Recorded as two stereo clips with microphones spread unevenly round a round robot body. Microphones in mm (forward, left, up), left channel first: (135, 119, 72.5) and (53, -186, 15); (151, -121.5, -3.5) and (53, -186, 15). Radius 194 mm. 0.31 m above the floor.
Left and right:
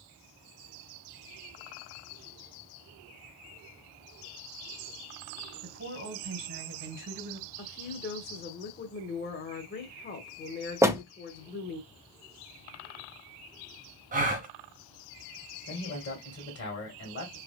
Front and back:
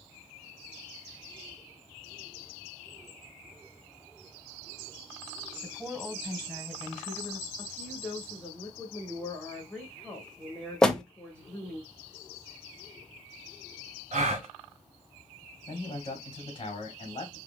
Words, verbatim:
The poor old pensioner had been treated with a few doses of liquid manure are a great help when they are going towards blooming. Then he went up into the tower and left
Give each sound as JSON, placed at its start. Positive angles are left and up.
{"t": 5.6, "sound": "a woman speaking", "azimuth_deg": -75, "distance_m": 2.0}
{"t": 7.6, "sound": "a woman speaking", "azimuth_deg": 65, "distance_m": 0.9}
{"t": 10.8, "sound": "a door slam", "azimuth_deg": -40, "distance_m": 0.8}
{"t": 14.1, "sound": "a gasp", "azimuth_deg": -160, "distance_m": 0.5}
{"t": 15.7, "sound": "a man speaking", "azimuth_deg": 35, "distance_m": 1.9}